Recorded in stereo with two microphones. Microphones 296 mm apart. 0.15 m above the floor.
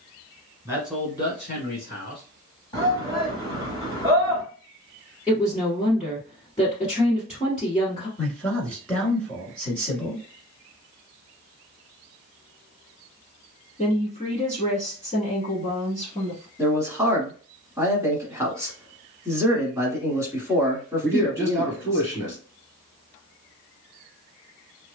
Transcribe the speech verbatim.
That's old Dutch Henry's house. It was no wonder that a train of twenty young couples... My father's downfall, said Sybil. Then he freed his wrists and ankle bones from the... There was hard by a vacant house, deserted by the English before, for fear of just out of foolishness.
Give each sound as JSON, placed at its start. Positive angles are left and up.
{"t": 0.7, "sound": "a man speaking", "side_deg": -10, "distance_m": 1.0}
{"t": 2.7, "sound": "a shout", "side_deg": 15, "distance_m": 1.7}
{"t": 5.3, "sound": "a woman speaking", "side_deg": 20, "distance_m": 1.6}
{"t": 8.2, "sound": "a man speaking", "side_deg": 5, "distance_m": 1.6}
{"t": 13.8, "sound": "a woman speaking", "side_deg": 25, "distance_m": 1.3}
{"t": 16.6, "sound": "a man speaking", "side_deg": -10, "distance_m": 1.2}
{"t": 21.0, "sound": "a man speaking", "side_deg": 40, "distance_m": 2.0}